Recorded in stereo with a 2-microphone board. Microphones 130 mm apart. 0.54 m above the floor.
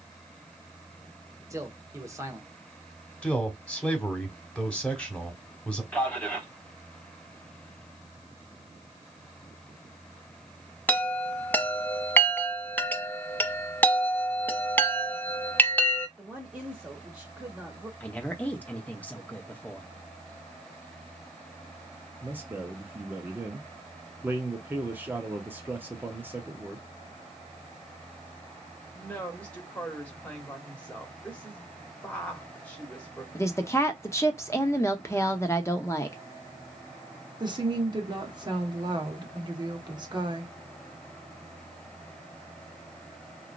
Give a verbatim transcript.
Still, he was silent. Still, slavery, though sectional, was a positive. The one insult which could not work. I never ate anything so good before. Musgrave, if you let it in, laying the palest shadow of distress upon the second word. No, Mister Carter is playing by himself. This is Bob, she whispered. It is the cat, the chips, and the milk pail that I don't like. The singing did not sound loud under the open sky.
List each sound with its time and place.
1.5 s a man speaking: 25° right (ahead or behind), 1.1 m
3.2 s a man speaking: 10° left (ahead or behind), 1.4 m
5.9 s a man speaking: 10° left (ahead or behind), 1.7 m
10.9 s a chime: 15° left (ahead or behind), 0.6 m
16.2 s a woman speaking: 10° right (ahead or behind), 1.1 m
18.0 s a woman speaking: 10° left (ahead or behind), 0.7 m
22.2 s a man speaking: 15° right (ahead or behind), 0.9 m
28.9 s a woman speaking: 10° left (ahead or behind), 1.4 m
33.4 s a woman speaking: 20° left (ahead or behind), 0.7 m
37.4 s a woman speaking: 35° right (ahead or behind), 1.4 m